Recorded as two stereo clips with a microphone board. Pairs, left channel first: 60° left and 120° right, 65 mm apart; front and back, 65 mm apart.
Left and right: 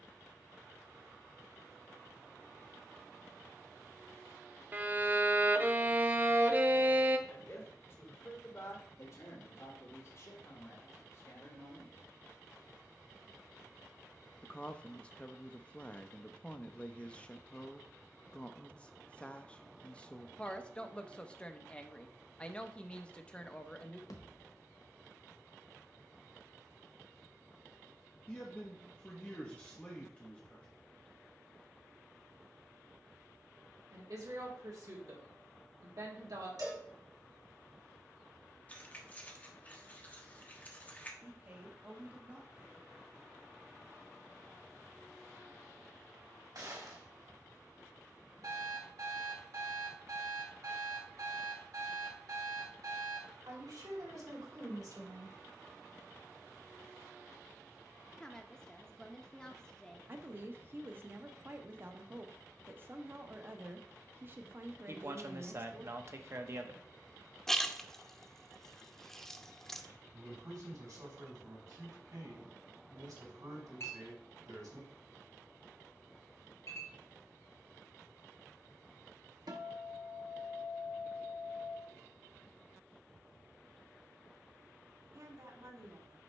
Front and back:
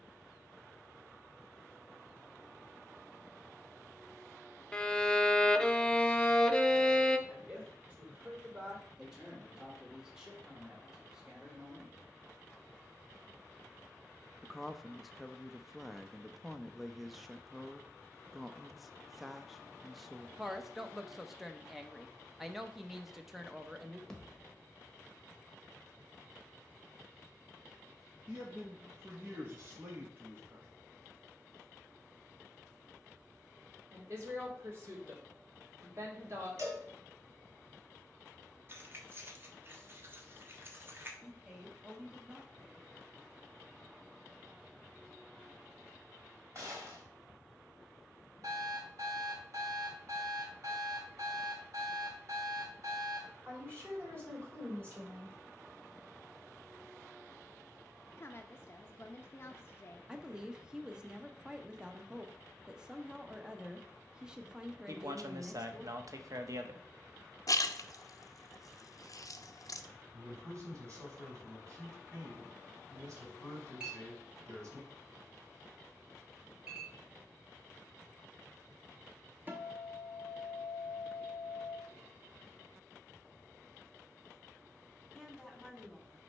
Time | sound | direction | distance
4.7 | a violin | 70° right | 0.5 m
7.3 | a woman speaking | 115° left | 2.5 m
9.0 | a man speaking | 100° left | 2.5 m
14.4 | a woman speaking | 90° left | 0.5 m
20.4 | a woman speaking | 100° left | 0.6 m
24.1 | a thud | 80° left | 1.2 m
28.3 | a man speaking | 125° left | 1.2 m
33.9 | a woman speaking | 135° right | 2.5 m
36.6 | a cowbell | 140° right | 3.5 m
38.7 | keys jangling | 125° left | 1.1 m
41.2 | a woman speaking | 125° right | 1.0 m
46.5 | a gunshot | 135° right | 3.5 m
48.4 | an alarm clock | 145° right | 2.5 m
53.5 | a woman speaking | 130° right | 3 m
58.2 | a woman speaking | 10° right | 0.6 m
60.1 | a woman speaking | 110° right | 0.8 m
64.9 | a man speaking | 160° right | 0.9 m
67.5 | a splash | 20° right | 0.5 m
70.1 | a man speaking | 145° right | 3.5 m
73.8 | a clink | 105° left | 2.0 m
79.5 | a guitar | 120° right | 1.0 m
85.1 | a woman speaking | 90° right | 1.7 m